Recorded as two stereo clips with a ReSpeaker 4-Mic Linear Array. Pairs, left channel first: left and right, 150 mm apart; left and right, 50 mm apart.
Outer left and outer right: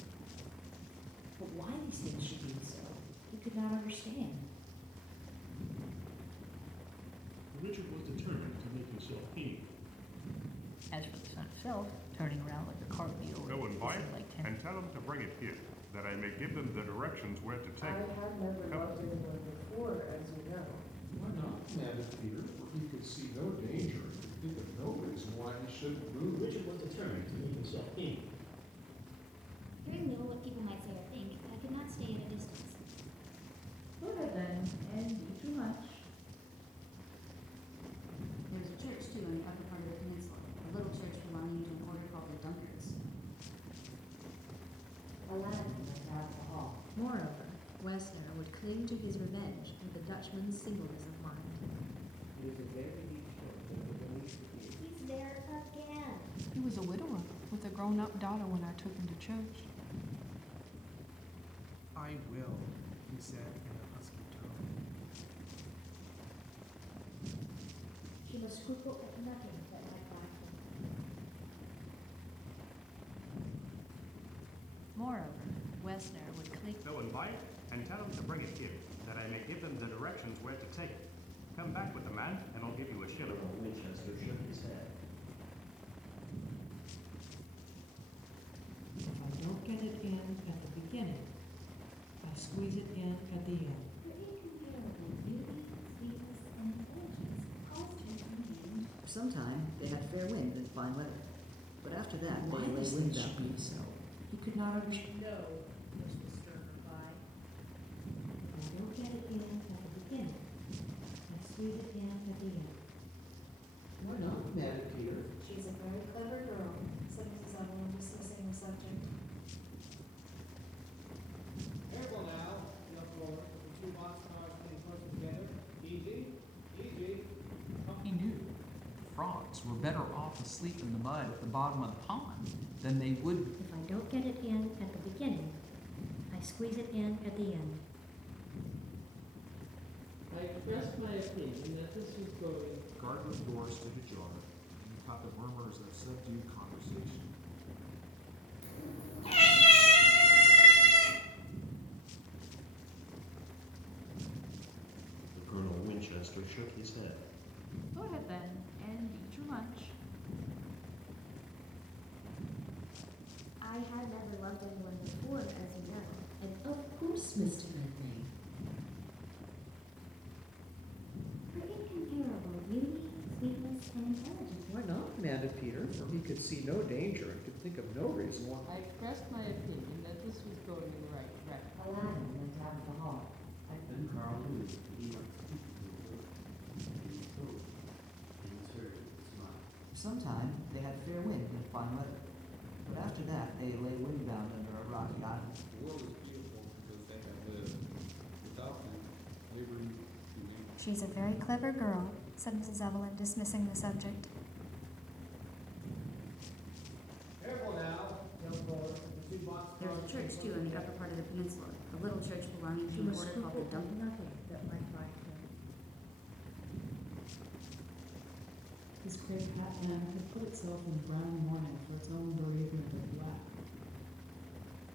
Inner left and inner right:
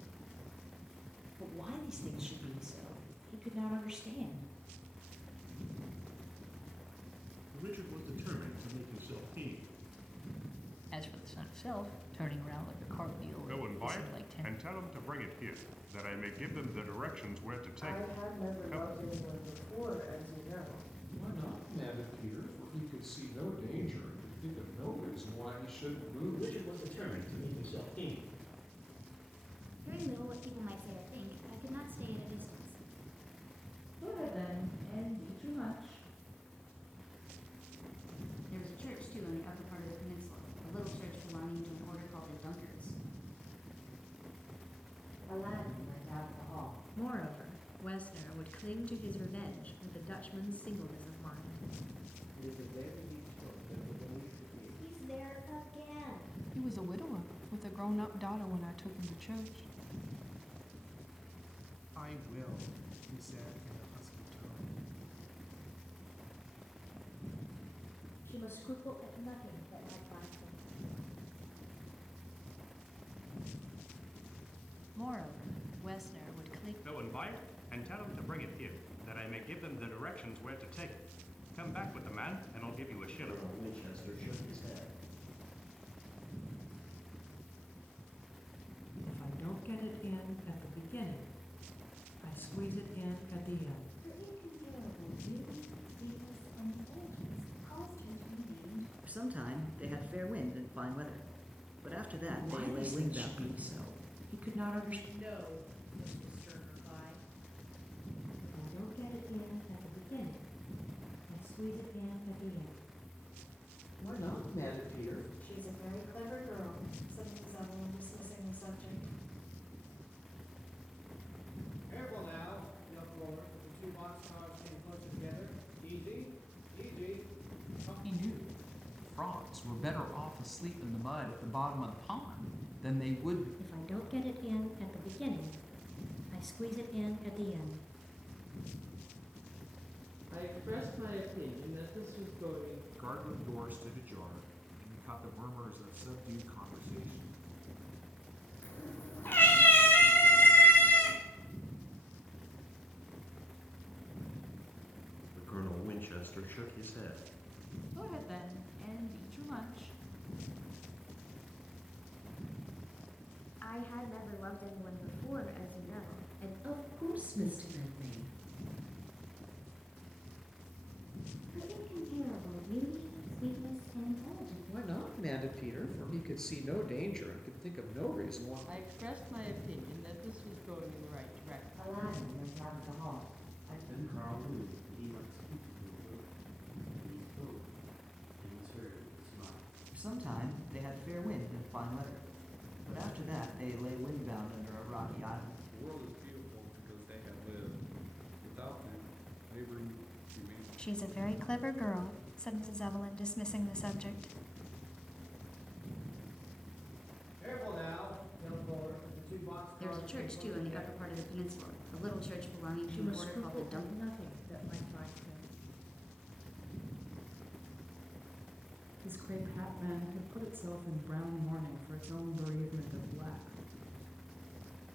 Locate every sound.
1.4 s a man speaking: 10° right (ahead or behind), 4 m
7.5 s a man speaking: 45° right (ahead or behind), 2 m
10.9 s a man speaking: 10° left (ahead or behind), 1.1 m
13.5 s a man speaking: 15° right (ahead or behind), 1.3 m
17.8 s a woman speaking: 30° left (ahead or behind), 7.5 m
21.1 s a man speaking: 5° left (ahead or behind), 5 m
26.3 s a man speaking: 30° left (ahead or behind), 8 m
29.9 s a woman speaking: 45° right (ahead or behind), 2.5 m
34.0 s a woman speaking: 5° left (ahead or behind), 3 m
38.5 s a woman speaking: 25° left (ahead or behind), 1.7 m
45.3 s a woman speaking: 25° left (ahead or behind), 5 m
47.0 s a woman speaking: 30° left (ahead or behind), 1.8 m
52.4 s a man speaking: 70° left (ahead or behind), 3.5 m
54.8 s a woman speaking: centre (ahead or behind), 4.5 m
56.5 s a woman speaking: centre (ahead or behind), 1.2 m
62.0 s a man speaking: centre (ahead or behind), 1.2 m
68.2 s a woman speaking: 60° left (ahead or behind), 6 m
75.0 s a woman speaking: 5° right (ahead or behind), 1.1 m
76.8 s a man speaking: 25° left (ahead or behind), 1.6 m
83.1 s a man speaking: 25° left (ahead or behind), 6.5 m
89.0 s a woman speaking: 45° left (ahead or behind), 2.5 m
94.0 s a woman speaking: 75° left (ahead or behind), 5.5 m
99.0 s a man speaking: 30° right (ahead or behind), 2.0 m
102.3 s a man speaking: 30° right (ahead or behind), 2 m
105.1 s a woman speaking: 25° right (ahead or behind), 3.5 m
108.4 s a woman speaking: 55° left (ahead or behind), 2 m
114.0 s a man speaking: 80° left, 5.5 m
115.4 s a woman speaking: 35° left (ahead or behind), 8 m
121.9 s a man speaking: 45° left (ahead or behind), 4.5 m
128.0 s a woman speaking: centre (ahead or behind), 1.2 m
133.6 s a woman speaking: 5° left (ahead or behind), 2.5 m
140.3 s a woman speaking: 55° right (ahead or behind), 2.5 m
142.9 s a man speaking: 40° right (ahead or behind), 1.8 m
148.6 s a cat meowing: 45° left (ahead or behind), 4.5 m
155.4 s a man speaking: 45° left (ahead or behind), 2.5 m
157.9 s a woman speaking: 5° right (ahead or behind), 1.8 m
163.6 s a woman speaking: 35° left (ahead or behind), 1.9 m
166.6 s a woman speaking: 30° right (ahead or behind), 3.5 m
171.5 s a woman speaking: centre (ahead or behind), 2 m
174.7 s a man speaking: 10° left (ahead or behind), 3 m
178.7 s a woman speaking: 25° right (ahead or behind), 1.2 m
181.8 s a woman speaking: 35° right (ahead or behind), 7.5 m
183.9 s a man speaking: 20° right (ahead or behind), 7 m
189.9 s a man speaking: 30° right (ahead or behind), 1.7 m
195.7 s a man speaking: 35° right (ahead or behind), 2.5 m
200.8 s a woman speaking: 20° left (ahead or behind), 1.0 m
207.4 s a man speaking: 15° left (ahead or behind), 8.5 m
209.8 s a woman speaking: 15° left (ahead or behind), 2 m
212.9 s a woman speaking: 20° left (ahead or behind), 2.5 m
219.0 s a woman speaking: 45° right (ahead or behind), 2 m